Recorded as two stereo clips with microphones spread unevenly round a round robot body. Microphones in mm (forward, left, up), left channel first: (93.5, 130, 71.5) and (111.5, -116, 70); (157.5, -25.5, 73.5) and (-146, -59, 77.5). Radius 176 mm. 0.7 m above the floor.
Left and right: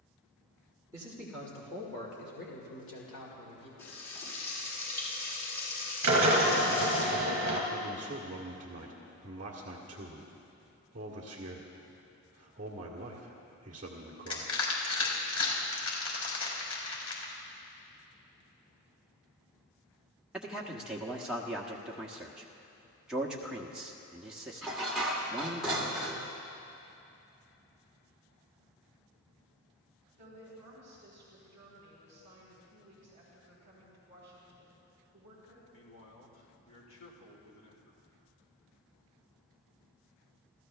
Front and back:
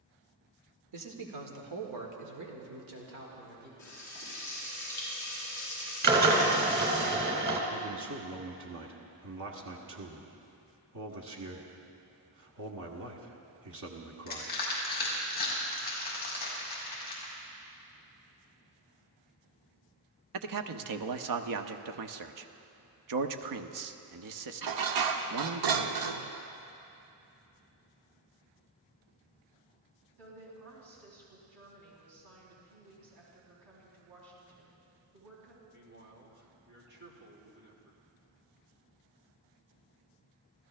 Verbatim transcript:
This is because the whole work is written from the Gentile point of view. I've been so lonely tonight, and last night too. All this year, all my life, he suddenly cried. At the captain's table, I saw the object of my search, George Prince and his sister, one week old. Though the armistice with Germany was signed a few weeks after her coming to Washington, the worker... Meanwhile, we are cheerful with an effort.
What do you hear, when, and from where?
0.9 s a man speaking: 165° right, 2.5 m; by 3.7 s 125° left, 3 m
3.8 s frying: 90° left, 7 m
6.0 s a drill: 115° right, 2.5 m
7.7 s a man speaking: 150° right, 1.7 m
14.3 s crushing: 70° left, 4.5 m
20.3 s a man speaking: 175° right, 1.1 m
24.6 s dishes clattering: 175° right, 1.1 m
30.2 s a woman speaking: 160° right, 5 m
35.7 s a man speaking: 130° left, 2.5 m